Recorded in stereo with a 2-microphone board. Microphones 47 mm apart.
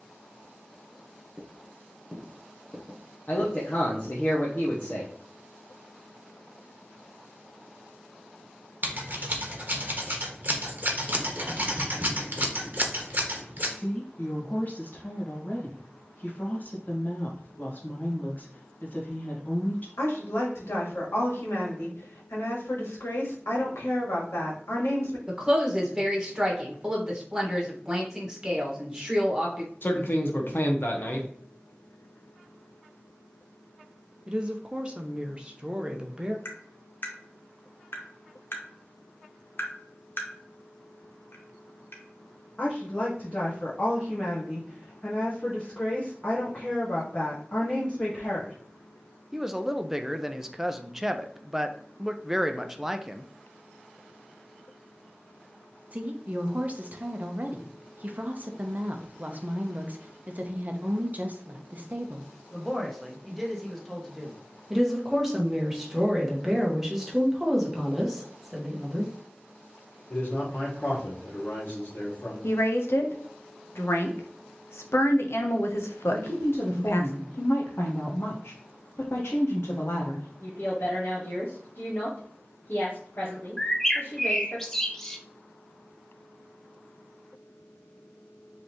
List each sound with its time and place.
1.4 s footsteps: 15° left (ahead or behind), 1.8 m; by 4.2 s 10° right (ahead or behind), 3 m
3.3 s a man speaking: 45° left (ahead or behind), 0.9 m
8.8 s scissors: 40° right (ahead or behind), 1.2 m
13.8 s a woman speaking: 45° left (ahead or behind), 1.7 m
20.0 s a woman speaking: 80° left, 1.9 m
25.3 s a woman speaking: 15° right (ahead or behind), 1.6 m
29.8 s a man speaking: 55° left (ahead or behind), 1.1 m
34.3 s a woman speaking: 25° right (ahead or behind), 0.8 m
36.5 s tapping: 55° left (ahead or behind), 1.0 m
42.6 s a woman speaking: 40° left (ahead or behind), 1.4 m
49.3 s a man speaking: 10° right (ahead or behind), 0.5 m
55.9 s a woman speaking: 40° right (ahead or behind), 0.8 m
62.5 s a man speaking: 5° left (ahead or behind), 1.3 m
64.7 s a woman speaking: 10° right (ahead or behind), 1.5 m
70.1 s a man speaking: 60° left (ahead or behind), 2 m
72.4 s a woman speaking: 75° left (ahead or behind), 0.8 m
76.1 s a woman speaking: 75° left (ahead or behind), 0.9 m
80.4 s a woman speaking: 65° left (ahead or behind), 1.8 m
83.6 s a bird: 15° left (ahead or behind), 0.5 m